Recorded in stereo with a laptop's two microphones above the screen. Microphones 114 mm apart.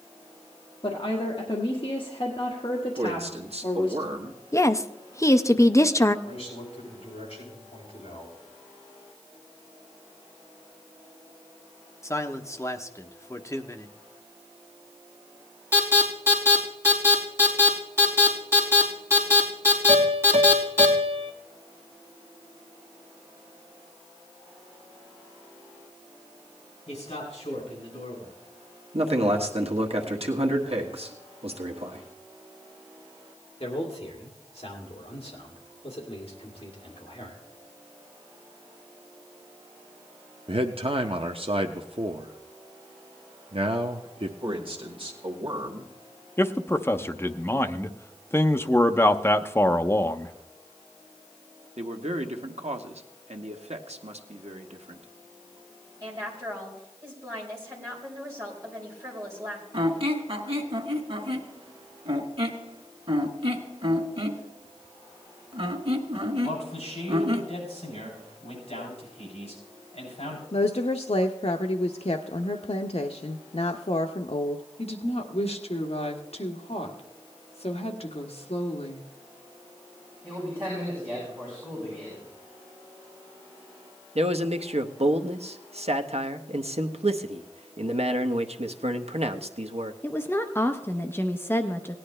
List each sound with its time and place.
0.8 s a woman speaking: 50° left (ahead or behind), 1.6 m
3.0 s a man speaking: 65° right (ahead or behind), 1.5 m
4.5 s a woman speaking: 25° left (ahead or behind), 0.5 m
6.2 s a man speaking: 55° left (ahead or behind), 8 m
12.0 s a man speaking: 25° left (ahead or behind), 0.7 m
15.7 s an alarm: 20° right (ahead or behind), 3 m
19.9 s a piano: 60° right (ahead or behind), 0.9 m
26.9 s a man speaking: 70° left (ahead or behind), 4.5 m
28.9 s a man speaking: 60° right (ahead or behind), 1.5 m
33.6 s a man speaking: 55° left (ahead or behind), 2.5 m
40.5 s a man speaking: 55° right (ahead or behind), 0.6 m
44.4 s a man speaking: 50° right (ahead or behind), 1.4 m
46.4 s a man speaking: 20° left (ahead or behind), 0.5 m
51.8 s a man speaking: 70° right (ahead or behind), 1.1 m
56.0 s a woman speaking: 30° right (ahead or behind), 4 m
59.7 s a squeak: 50° right (ahead or behind), 1.6 m
66.4 s a man speaking: 60° left (ahead or behind), 7.5 m
70.5 s a woman speaking: 65° left (ahead or behind), 0.6 m
74.8 s a woman speaking: 65° left (ahead or behind), 1.3 m
80.2 s a man speaking: 25° right (ahead or behind), 5.5 m
84.2 s a man speaking: 65° right (ahead or behind), 0.8 m
90.0 s a woman speaking: 20° left (ahead or behind), 0.6 m